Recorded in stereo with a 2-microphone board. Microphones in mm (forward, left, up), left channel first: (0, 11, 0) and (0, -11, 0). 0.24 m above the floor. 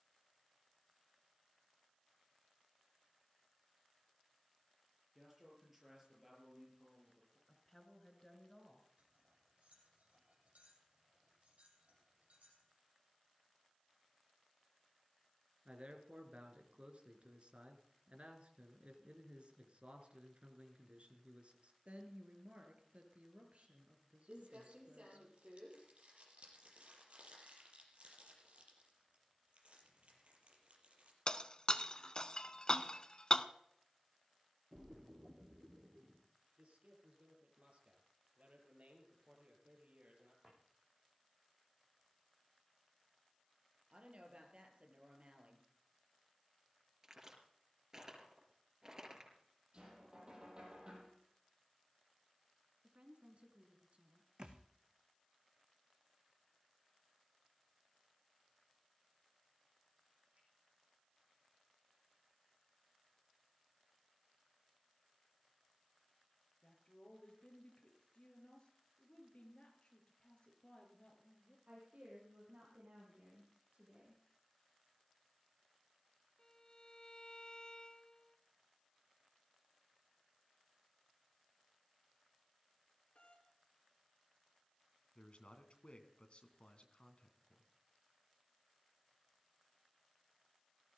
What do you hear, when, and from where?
5.2 s a man speaking: 10° right (ahead or behind), 6 m
7.5 s a woman speaking: 15° left (ahead or behind), 3 m
9.0 s cutlery clinking: 75° right (ahead or behind), 6 m
15.7 s a man speaking: 60° right (ahead or behind), 3 m
21.9 s a woman speaking: 70° right (ahead or behind), 4 m
24.3 s crumpling: 60° right (ahead or behind), 6 m
31.3 s breaking glass: 35° left (ahead or behind), 0.9 m
34.7 s a splash: 70° right (ahead or behind), 3 m
36.6 s a man speaking: 75° right (ahead or behind), 5.5 m
40.4 s a drawer: 15° right (ahead or behind), 7.5 m
43.9 s a woman speaking: 50° right (ahead or behind), 4.5 m
47.0 s a crack: 30° right (ahead or behind), 4.5 m
49.7 s knocking: 35° right (ahead or behind), 6.5 m
52.8 s a woman speaking: 65° right (ahead or behind), 2.5 m
54.4 s a thud: 35° right (ahead or behind), 1.9 m
60.4 s a finger snap: 65° right (ahead or behind), 8 m
66.6 s a woman speaking: 45° left (ahead or behind), 4.5 m
71.7 s a woman speaking: 65° right (ahead or behind), 7 m
76.4 s a violin: 40° left (ahead or behind), 0.8 m
83.2 s a doorbell: 60° left (ahead or behind), 3.5 m
85.2 s a man speaking: 50° left (ahead or behind), 2.5 m